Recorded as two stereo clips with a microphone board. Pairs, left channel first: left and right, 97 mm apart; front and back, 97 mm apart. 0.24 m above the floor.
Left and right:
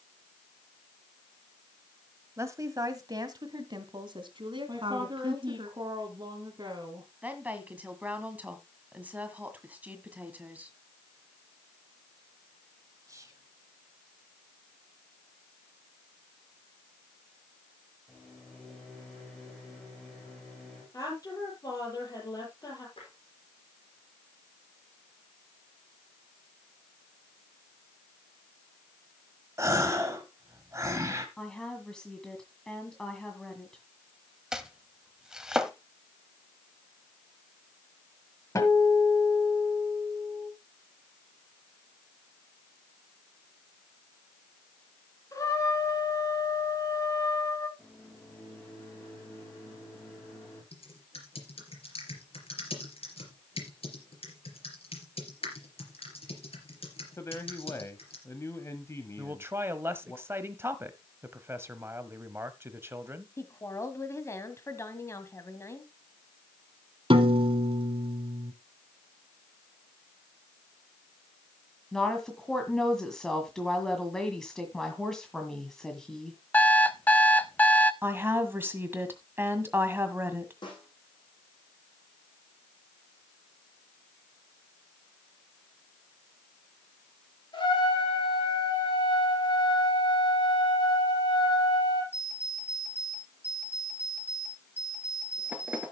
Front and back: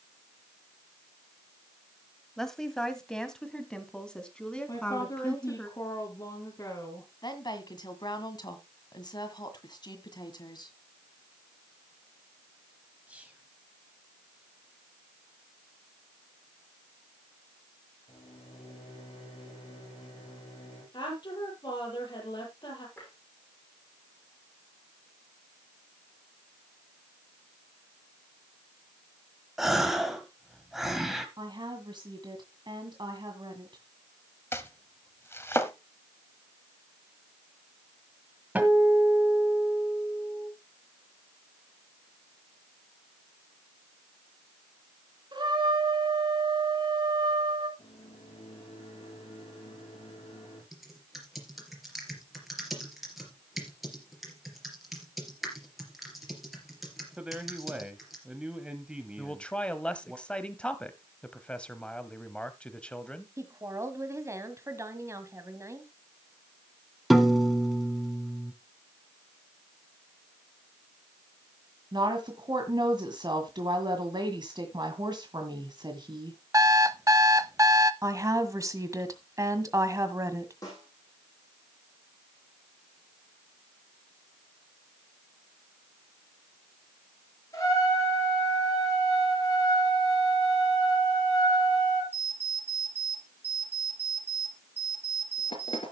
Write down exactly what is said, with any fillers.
Leslie's eyes danced with her dimples as Julia My found father and he her... quarreled long ago. Then bake until brown on top and serve hot with stewed potatoes. After her father had left the house, I have received it, and I have read it. So there he lay, a new Endymion. We will try a less exciting topic, the professor mildly remarked to the children. He quarreled with his aunt for dining out every night. Not if the court knows itself do I let a lady stake my horse for me, said he. I have received it, and I have read it.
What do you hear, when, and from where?
2.4 s a woman speaking: 80° right, 1.3 m
4.7 s a woman speaking: 50° right, 1.9 m
7.2 s a woman speaking: 20° right, 1.9 m
13.1 s whispering: 115° right, 1.6 m
18.1 s a microwave: 10° left, 6.5 m
20.9 s a woman speaking: 40° left, 7 m
23.0 s tapping: 65° left, 6.5 m
29.6 s a gasp: 95° right, 1.5 m
31.4 s a woman speaking: 170° left, 1.6 m
34.5 s chopping: 15° right, 1.1 m
38.5 s a guitar: 115° left, 1.8 m
45.3 s a trumpet: 145° left, 2.5 m
47.8 s a microwave: 20° left, 5.5 m
50.7 s typing on a keyboard: 90° left, 3.5 m
57.2 s a man speaking: 110° left, 1.0 m
59.2 s a man speaking: 65° right, 1.0 m
63.4 s a woman speaking: 135° left, 1.5 m
67.1 s a piano: 90° right, 1.0 m
71.9 s a woman speaking: 175° left, 1.8 m
76.5 s an alarm clock: 150° left, 0.6 m
78.0 s a woman speaking: 145° right, 1.8 m
80.6 s a snare drum: 50° left, 8.5 m
87.5 s a trumpet: 55° left, 4.5 m
92.1 s an alarm clock: 15° right, 1.8 m